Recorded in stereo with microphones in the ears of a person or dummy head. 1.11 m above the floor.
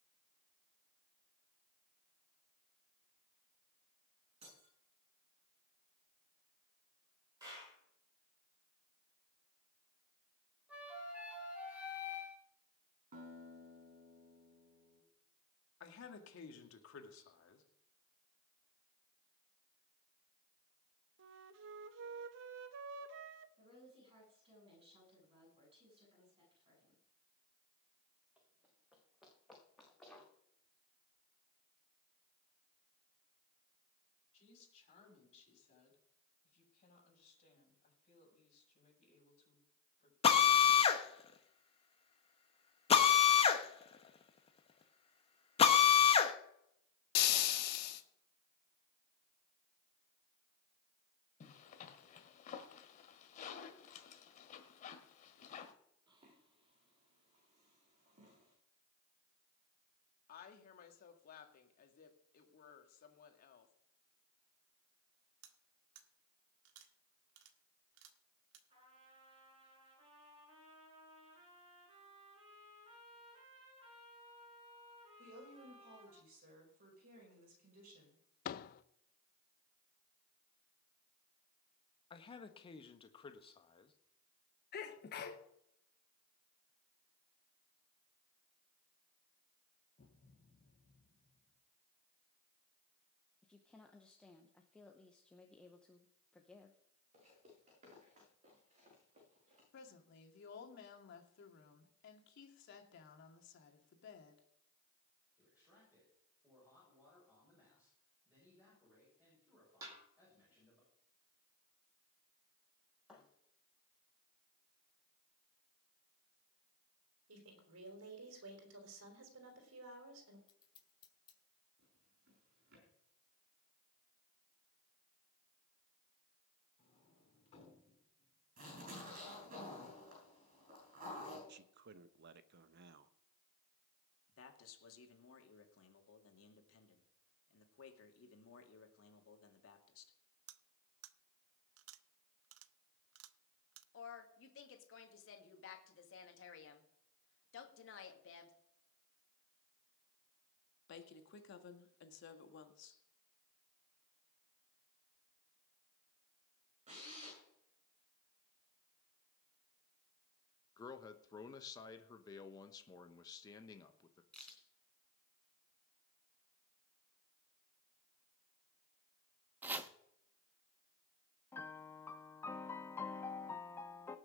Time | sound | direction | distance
4.4 | breaking glass | 30° right (ahead or behind) | 7 m
7.4 | a clap | 15° right (ahead or behind) | 9 m
10.7 | a flute | 10° right (ahead or behind) | 3.5 m
13.1 | a guitar | 40° right (ahead or behind) | 3.5 m
15.8 | a man speaking | 80° left | 1.7 m
21.2 | a flute | 70° right (ahead or behind) | 0.7 m
23.6 | a woman speaking | 25° right (ahead or behind) | 7.5 m
28.4 | running footsteps | 5° right (ahead or behind) | 4 m
34.3 | a woman speaking | 35° left (ahead or behind) | 6 m
36.4 | a woman speaking | 40° left (ahead or behind) | 6 m
40.2 | a drill | 35° left (ahead or behind) | 1.2 m
47.1 | frying | 55° left (ahead or behind) | 1.3 m
51.4 | a zipper | 40° left (ahead or behind) | 1.6 m
56.1 | footsteps | 20° right (ahead or behind) | 1.6 m
60.3 | a woman speaking | 55° left (ahead or behind) | 1.8 m
65.4 | cutlery clinking | 70° right (ahead or behind) | 1.5 m
68.7 | a trumpet | 30° right (ahead or behind) | 6.5 m
75.2 | a woman speaking | 40° right (ahead or behind) | 5 m
78.5 | a door slam | 50° left (ahead or behind) | 0.6 m
82.1 | a man speaking | 30° left (ahead or behind) | 1.3 m
84.7 | a sneeze | 50° left (ahead or behind) | 1.2 m
90.0 | a thud | 35° left (ahead or behind) | 4.5 m
93.4 | a woman speaking | 10° left (ahead or behind) | 0.9 m
97.1 | footsteps | 35° right (ahead or behind) | 7 m
99.7 | a woman speaking | 70° left (ahead or behind) | 2 m
105.4 | a man speaking | 5° right (ahead or behind) | 6 m
109.8 | a snare drum | 20° right (ahead or behind) | 4 m
113.1 | a thud | centre (ahead or behind) | 5 m
117.3 | a woman speaking | 75° right (ahead or behind) | 3.5 m
120.5 | scissors | 25° left (ahead or behind) | 3 m
121.8 | a drawer | 55° right (ahead or behind) | 4 m
126.8 | a sliding door | 40° left (ahead or behind) | 3 m
128.6 | a zipper | 45° right (ahead or behind) | 6.5 m
131.5 | a man speaking | 55° right (ahead or behind) | 0.7 m
134.3 | a man speaking | 75° left (ahead or behind) | 2.5 m
140.5 | cutlery clinking | 75° right (ahead or behind) | 0.5 m
143.9 | a woman speaking | 70° left (ahead or behind) | 2.0 m
150.9 | a woman speaking | 70° left (ahead or behind) | 1.4 m
156.9 | a drill | 30° right (ahead or behind) | 9.5 m
160.8 | a man speaking | 20° left (ahead or behind) | 0.9 m
164.3 | a crack | 10° left (ahead or behind) | 3.5 m
169.6 | chopping | 10° right (ahead or behind) | 0.8 m
171.5 | a piano | 15° left (ahead or behind) | 0.7 m